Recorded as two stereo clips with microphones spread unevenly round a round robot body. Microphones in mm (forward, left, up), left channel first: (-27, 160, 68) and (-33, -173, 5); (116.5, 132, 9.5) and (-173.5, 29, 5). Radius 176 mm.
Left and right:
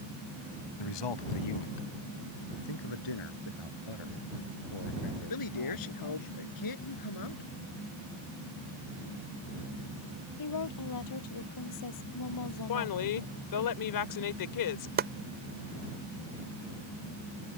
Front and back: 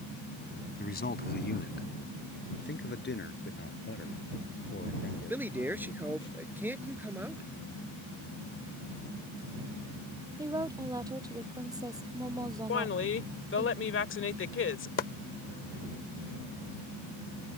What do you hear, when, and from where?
0.8 s a man speaking: 80° left; by 6.3 s 75° left
5.3 s a man speaking: 115° left
10.4 s a woman speaking: 120° left
12.7 s a woman speaking: 65° left
15.0 s chopping: 40° right